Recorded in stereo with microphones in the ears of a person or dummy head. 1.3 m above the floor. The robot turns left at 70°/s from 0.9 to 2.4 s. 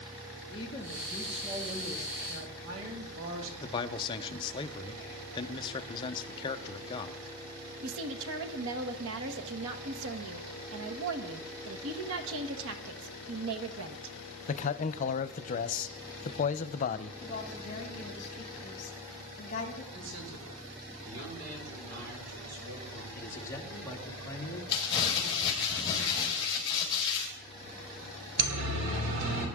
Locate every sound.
0.5 s a woman speaking: 30° left, 2 m; by 3.5 s 75° right, 2 m
3.6 s a man speaking: 30° left (ahead or behind), 0.8 m
7.8 s a woman speaking: 70° right (ahead or behind), 1.3 m
14.5 s a man speaking: 45° left (ahead or behind), 0.7 m
17.2 s a woman speaking: 45° left (ahead or behind), 2.5 m
19.9 s a man speaking: 65° right (ahead or behind), 5.5 m
23.1 s a man speaking: 15° left (ahead or behind), 3 m
24.7 s crumpling: 25° left (ahead or behind), 5 m
28.4 s a siren: 65° right (ahead or behind), 3.5 m; by 29.4 s 75° right (ahead or behind), 3.5 m